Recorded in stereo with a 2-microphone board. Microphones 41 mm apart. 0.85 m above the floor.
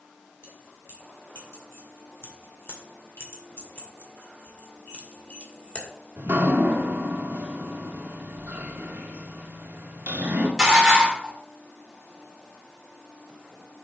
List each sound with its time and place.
0.4 s keys jangling: 75° left (ahead or behind), 3 m; by 5.9 s 30° left (ahead or behind), 2.5 m
6.2 s dripping: 50° right (ahead or behind), 2.0 m
10.6 s dishes clattering: 10° right (ahead or behind), 1.9 m